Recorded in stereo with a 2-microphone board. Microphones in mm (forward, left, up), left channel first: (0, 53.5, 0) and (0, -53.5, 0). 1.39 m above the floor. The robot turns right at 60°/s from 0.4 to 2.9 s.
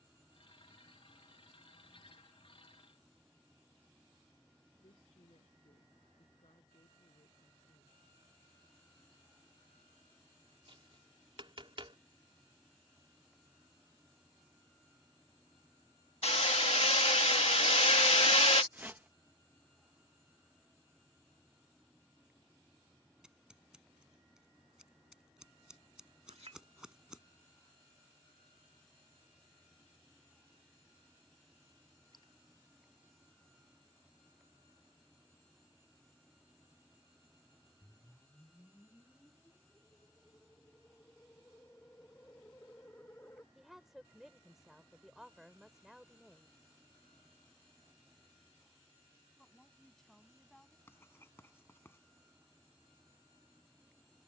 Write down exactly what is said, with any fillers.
This three-year period required daily work and sleep. He had so committed himself that the offer must now be made. But won't you tell me about it?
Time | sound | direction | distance
4.8 | a woman speaking | 75° left (ahead or behind) | ?
10.7 | tapping | 55° right (ahead or behind) | ?
16.2 | hammering | 75° left (ahead or behind) | ?
18.7 | a whoosh | 20° right (ahead or behind) | ?
23.2 | scissors | 5° right (ahead or behind) | ?
26.3 | a clink | 80° right | ?
32.1 | a splash | 45° left (ahead or behind) | ?
37.8 | a whoosh | 20° left (ahead or behind) | ?
43.5 | a woman speaking | 5° right (ahead or behind) | ?
49.4 | a woman speaking | 5° left (ahead or behind) | ?
50.9 | writing | 20° left (ahead or behind) | ?